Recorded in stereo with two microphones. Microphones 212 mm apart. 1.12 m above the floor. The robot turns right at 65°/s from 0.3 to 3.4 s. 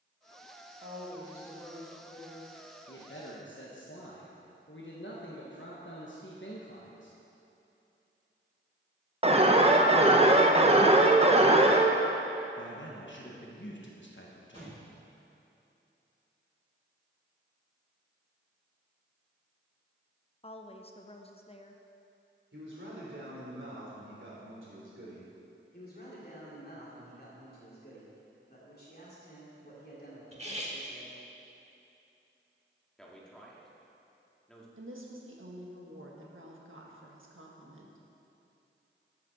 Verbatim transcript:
The evidence said slide, for we did nothing but drop down the steep inclines. By then I should have been used to this type of terrain. Always the roses there. He was rather down in the mouth when he got home to his goody. He was rather down in the mouth when he got home to his goody, but when she asked him what he had done with the fish, he said, "Shall we try it?" No. And this was the only reward that Ralph got for his compliment.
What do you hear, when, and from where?
0.8 s a woman speaking: 45° right, 2 m; by 2.5 s 60° left, 2 m
2.9 s a man speaking: 70° left, 1.3 m; by 7.2 s 105° left, 1.3 m
9.2 s an alarm: 30° right (ahead or behind), 0.8 m
12.6 s a man speaking: 60° left (ahead or behind), 1.3 m
14.5 s an explosion: 25° right (ahead or behind), 4 m
20.4 s a woman speaking: 30° left (ahead or behind), 0.6 m
22.5 s a man speaking: 65° right (ahead or behind), 3.5 m
25.7 s a man speaking: 50° left (ahead or behind), 3 m
30.3 s cutlery clinking: 30° right (ahead or behind), 1.4 m
33.0 s a man speaking: 5° left (ahead or behind), 1.9 m
34.8 s a woman speaking: 70° right (ahead or behind), 1.6 m